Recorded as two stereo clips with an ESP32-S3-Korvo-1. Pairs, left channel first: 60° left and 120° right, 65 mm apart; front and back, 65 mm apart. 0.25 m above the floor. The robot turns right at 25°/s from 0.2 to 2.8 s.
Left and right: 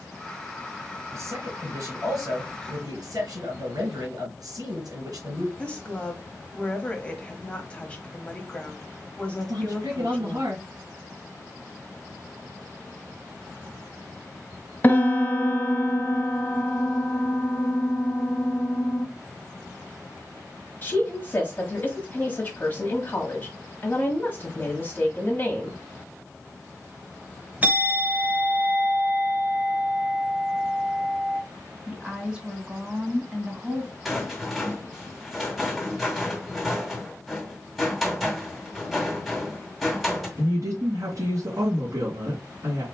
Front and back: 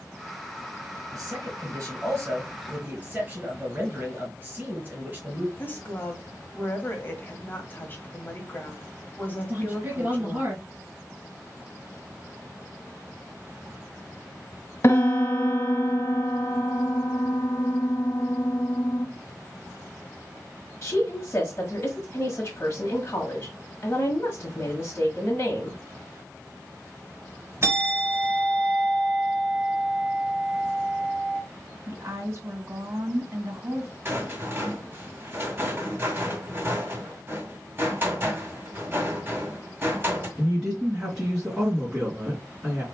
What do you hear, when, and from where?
1.1 s a man speaking: 160° right, 3.5 m; by 5.5 s 120° right, 3.5 m
5.6 s a woman speaking: 5° left, 1.5 m
9.4 s a woman speaking: 125° right, 3 m
14.8 s a piano: 10° left, 1.1 m
20.8 s a woman speaking: 20° left, 1.5 m
27.6 s a bell: 175° right, 1.9 m
31.9 s a woman speaking: 170° left, 2 m
34.0 s a rattle: 150° left, 2.0 m
40.4 s a woman speaking: 105° right, 3 m